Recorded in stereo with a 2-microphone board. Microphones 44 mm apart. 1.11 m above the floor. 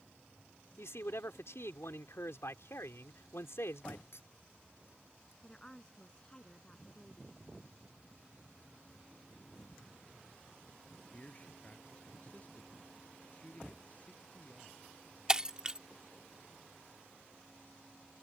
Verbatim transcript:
You see, whatever fatigue one incurs by carrying, one saves by... But her arms close tighter about the baby. Here she practiced consistently, shooting at sixty yards.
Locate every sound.
0.8 s a man speaking: 85° left
4.1 s a clink: 65° left (ahead or behind)
5.4 s a woman speaking: 20° left (ahead or behind)
11.1 s a man speaking: 30° left (ahead or behind)
15.3 s breaking glass: 15° right (ahead or behind)